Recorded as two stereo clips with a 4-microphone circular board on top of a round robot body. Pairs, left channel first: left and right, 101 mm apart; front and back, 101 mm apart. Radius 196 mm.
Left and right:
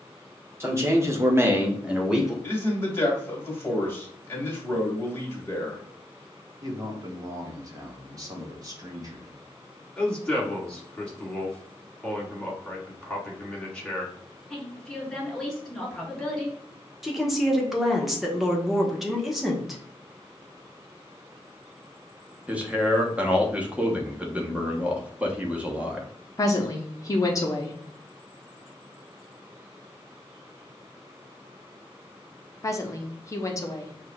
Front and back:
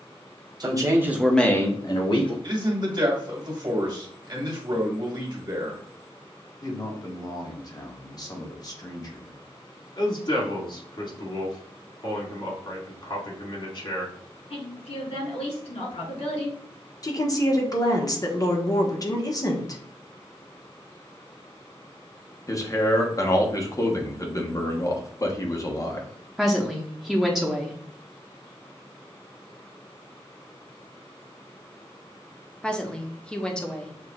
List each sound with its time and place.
0.6 s a man speaking: 145° right, 1.5 m; by 2.3 s 5° right, 1.7 m
2.4 s a man speaking: 150° left, 2.0 m
6.6 s a man speaking: 40° right, 1.5 m
10.0 s a man speaking: 10° left, 2 m
14.5 s a woman speaking: straight ahead, 2.5 m
17.0 s a woman speaking: 5° right, 1.3 m
22.5 s a man speaking: 20° right, 1.2 m
26.4 s a woman speaking: 95° left, 0.9 m
32.6 s a woman speaking: 75° left, 1.0 m